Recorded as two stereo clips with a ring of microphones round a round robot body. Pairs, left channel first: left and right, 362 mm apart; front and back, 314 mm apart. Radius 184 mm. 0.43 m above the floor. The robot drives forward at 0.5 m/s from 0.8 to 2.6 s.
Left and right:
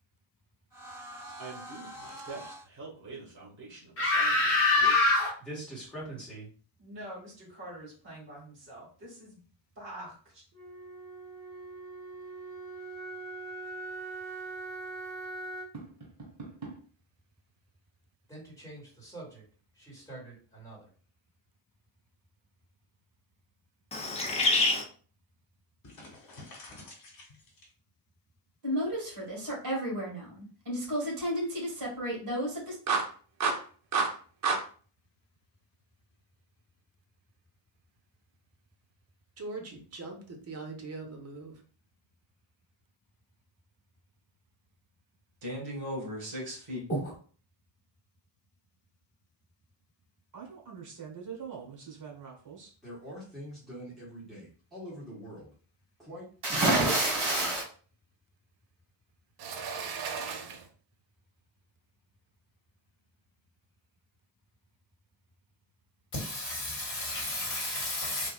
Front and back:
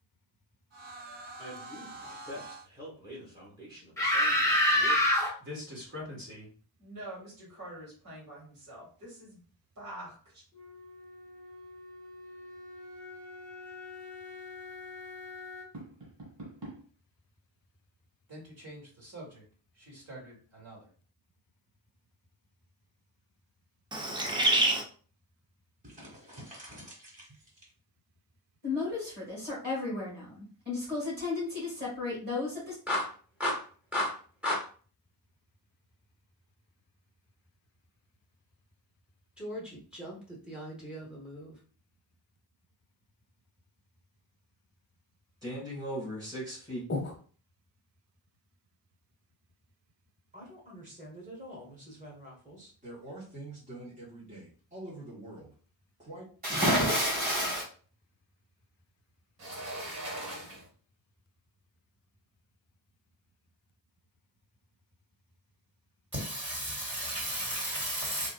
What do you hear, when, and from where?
1.4 s a man speaking: 65° right, 1.3 m; by 5.0 s 110° right, 1.3 m
4.0 s a scream: 75° left, 1.1 m
5.4 s a man speaking: 175° left, 1.7 m
6.8 s a woman speaking: 145° right, 2.5 m
10.5 s a flute: 80° right, 1.3 m
15.7 s tapping: 140° right, 0.9 m
18.3 s a man speaking: 170° left, 1.8 m
23.9 s a bird: 130° left, 0.6 m
25.8 s crumpling: 115° left, 1.7 m
28.6 s a woman speaking: 120° right, 2 m
32.9 s a clap: 95° right, 0.7 m
39.4 s a woman speaking: 95° right, 0.8 m
45.4 s a man speaking: 100° right, 2 m
46.9 s breathing: 45° left, 1.0 m
50.3 s a woman speaking: 115° right, 1.3 m
52.8 s a man speaking: straight behind, 1.4 m
56.4 s a splash: 115° right, 2.5 m
59.4 s a sliding door: 125° right, 0.6 m
66.1 s singing: 140° left, 1.9 m